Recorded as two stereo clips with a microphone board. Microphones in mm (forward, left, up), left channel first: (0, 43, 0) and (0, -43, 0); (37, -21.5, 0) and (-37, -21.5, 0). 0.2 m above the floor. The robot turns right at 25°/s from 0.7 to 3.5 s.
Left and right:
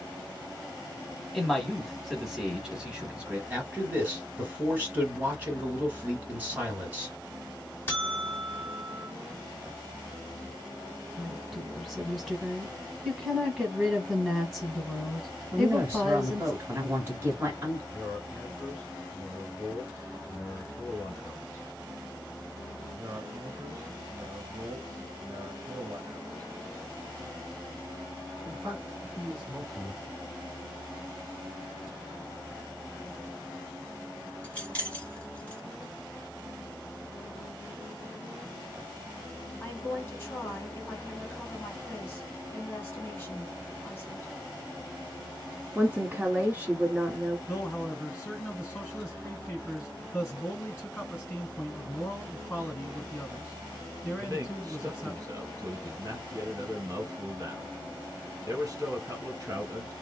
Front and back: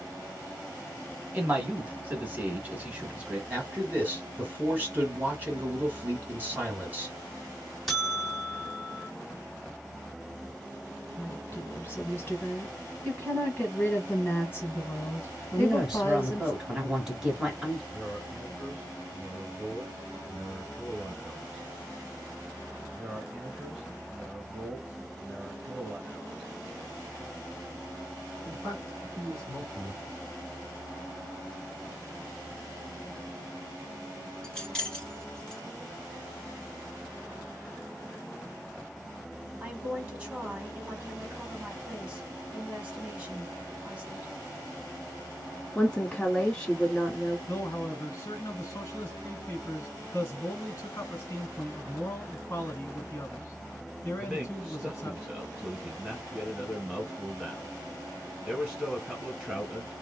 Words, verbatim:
In my youth, said the sage as he shook his grip. After this, the four stood watching the little fleet in silence. Said Mister Bird. You cannot get rid of the gnats of the world. They will buzz and boat when I want to give my un. There are antlers, there are bullets, and there are kilowatt hours. There are antlers, there are bullets, and there are kilowatt hours. In fact, he is smoking. I am going to try if I can recover my place in your estimation, I said. Once in Calais, she would not know. Though, however, certain of the socialist trade papers thus boldly took up a standpoint of moral equality with the others, their the attitude was accepted. Himself till he could not get another mouthful down. There were still a couple of trout and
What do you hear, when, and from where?
1.3 s a man speaking: 170° left, 1.0 m; by 3.4 s 140° right, 1.0 m
3.5 s a man speaking: 140° right, 1.4 m
7.9 s a buzzer: 90° left, 1.3 m
11.2 s a woman speaking: straight ahead, 1.2 m
15.5 s a woman speaking: 105° right, 1.0 m
17.9 s a man speaking: 175° left, 1.5 m
22.9 s a man speaking: 115° right, 1.2 m
28.4 s a man speaking: straight behind, 2.0 m
34.4 s keys jangling: 55° left, 0.8 m
39.6 s a woman speaking: 130° left, 1.2 m
45.8 s a woman speaking: 65° right, 1.2 m
47.5 s a man speaking: 45° left, 1.3 m
54.2 s a man speaking: 100° right, 1.6 m